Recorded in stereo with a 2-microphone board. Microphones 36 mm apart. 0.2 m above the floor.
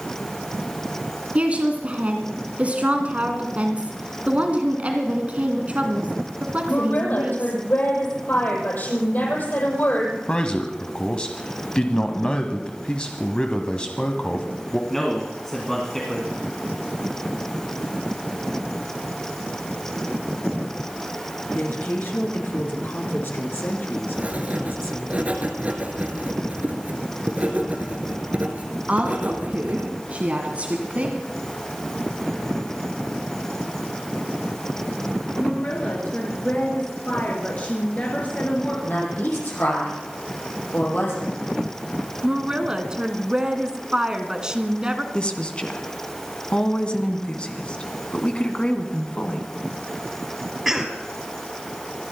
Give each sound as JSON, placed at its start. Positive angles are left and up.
{"t": 1.4, "sound": "a woman speaking", "side_deg": -35, "distance_m": 2.0}
{"t": 6.7, "sound": "a woman speaking", "side_deg": 55, "distance_m": 7.5}
{"t": 10.3, "sound": "a man speaking", "side_deg": 25, "distance_m": 1.1}
{"t": 14.9, "sound": "a man speaking", "side_deg": 10, "distance_m": 2.0}
{"t": 21.5, "sound": "a woman speaking", "side_deg": 65, "distance_m": 3.5}
{"t": 24.2, "sound": "writing", "side_deg": -35, "distance_m": 2.0}
{"t": 28.9, "sound": "a woman speaking", "side_deg": -40, "distance_m": 1.9}
{"t": 35.4, "sound": "a woman speaking", "side_deg": 45, "distance_m": 3.5}
{"t": 38.8, "sound": "a woman speaking", "side_deg": 50, "distance_m": 8.0}
{"t": 42.2, "sound": "a woman speaking", "side_deg": -20, "distance_m": 1.7}
{"t": 45.1, "sound": "a woman speaking", "side_deg": 30, "distance_m": 1.8}
{"t": 50.6, "sound": "a cough", "side_deg": -5, "distance_m": 1.2}